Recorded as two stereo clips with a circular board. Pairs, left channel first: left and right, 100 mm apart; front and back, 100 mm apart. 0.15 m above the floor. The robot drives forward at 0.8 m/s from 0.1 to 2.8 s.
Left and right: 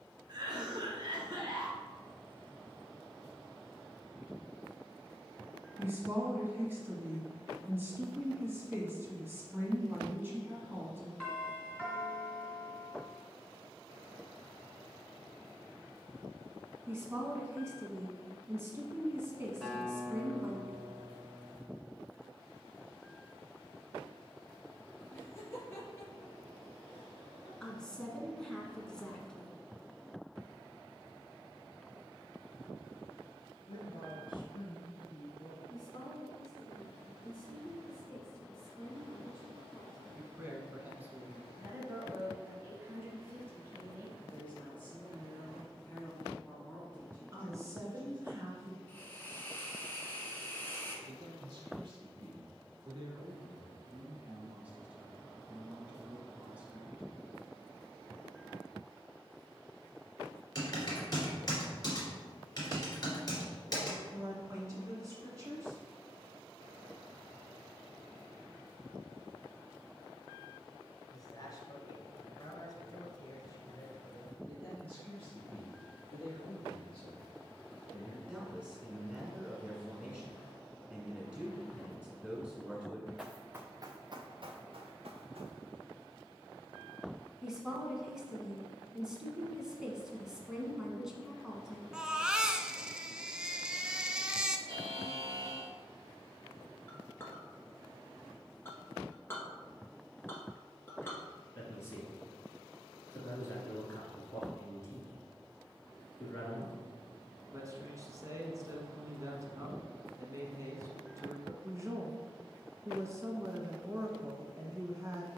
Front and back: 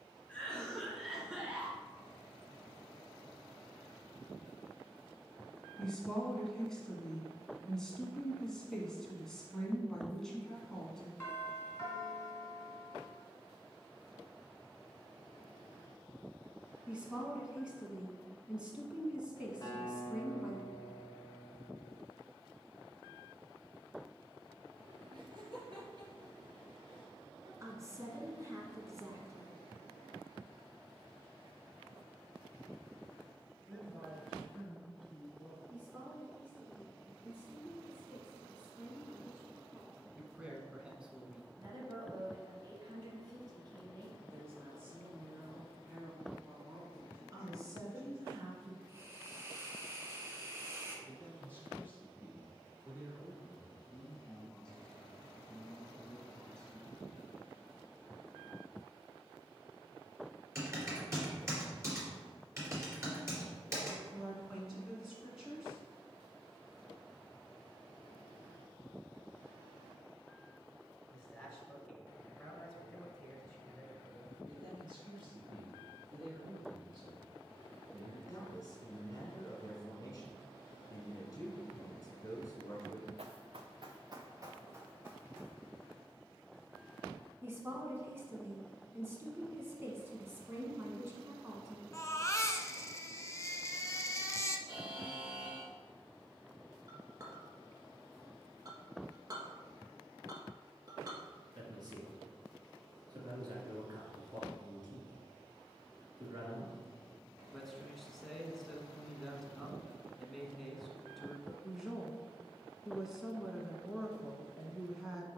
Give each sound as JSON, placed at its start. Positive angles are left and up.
{"t": 0.3, "sound": "a cough", "azimuth_deg": -70, "distance_m": 2.0}
{"t": 5.8, "sound": "a woman speaking", "azimuth_deg": -75, "distance_m": 1.5}
{"t": 11.2, "sound": "a doorbell", "azimuth_deg": 25, "distance_m": 1.9}
{"t": 16.9, "sound": "a woman speaking", "azimuth_deg": -115, "distance_m": 1.3}
{"t": 19.6, "sound": "a guitar", "azimuth_deg": 0, "distance_m": 1.1}
{"t": 25.1, "sound": "laughter", "azimuth_deg": 150, "distance_m": 2.5}
{"t": 27.6, "sound": "a woman speaking", "azimuth_deg": 165, "distance_m": 1.4}
{"t": 33.7, "sound": "a man speaking", "azimuth_deg": 95, "distance_m": 1.7}
{"t": 35.7, "sound": "a woman speaking", "azimuth_deg": 110, "distance_m": 1.5}
{"t": 40.1, "sound": "a man speaking", "azimuth_deg": -120, "distance_m": 1.1}
{"t": 41.6, "sound": "a woman speaking", "azimuth_deg": -150, "distance_m": 2.5}
{"t": 44.3, "sound": "a woman speaking", "azimuth_deg": 140, "distance_m": 1.3}
{"t": 47.3, "sound": "a woman speaking", "azimuth_deg": -140, "distance_m": 2.0}
{"t": 48.9, "sound": "a hiss", "azimuth_deg": 140, "distance_m": 1.3}
{"t": 51.0, "sound": "a man speaking", "azimuth_deg": -115, "distance_m": 2.0}
{"t": 53.9, "sound": "a man speaking", "azimuth_deg": -55, "distance_m": 1.0}
{"t": 60.5, "sound": "typing on a keyboard", "azimuth_deg": 125, "distance_m": 2.5}
{"t": 64.1, "sound": "a woman speaking", "azimuth_deg": -100, "distance_m": 1.8}
{"t": 71.1, "sound": "a man speaking", "azimuth_deg": 85, "distance_m": 1.5}
{"t": 74.5, "sound": "a man speaking", "azimuth_deg": 160, "distance_m": 2.0}
{"t": 78.3, "sound": "a man speaking", "azimuth_deg": -15, "distance_m": 2.0}
{"t": 83.2, "sound": "running footsteps", "azimuth_deg": -175, "distance_m": 0.8}
{"t": 87.4, "sound": "a woman speaking", "azimuth_deg": -165, "distance_m": 1.3}
{"t": 91.9, "sound": "a baby crying", "azimuth_deg": -15, "distance_m": 0.5}
{"t": 94.7, "sound": "a buzzer", "azimuth_deg": -120, "distance_m": 2.0}
{"t": 96.9, "sound": "a clink", "azimuth_deg": 150, "distance_m": 1.2}
{"t": 101.5, "sound": "a man speaking", "azimuth_deg": 145, "distance_m": 2.0}
{"t": 107.5, "sound": "a man speaking", "azimuth_deg": -90, "distance_m": 1.2}
{"t": 111.6, "sound": "a woman speaking", "azimuth_deg": -100, "distance_m": 1.1}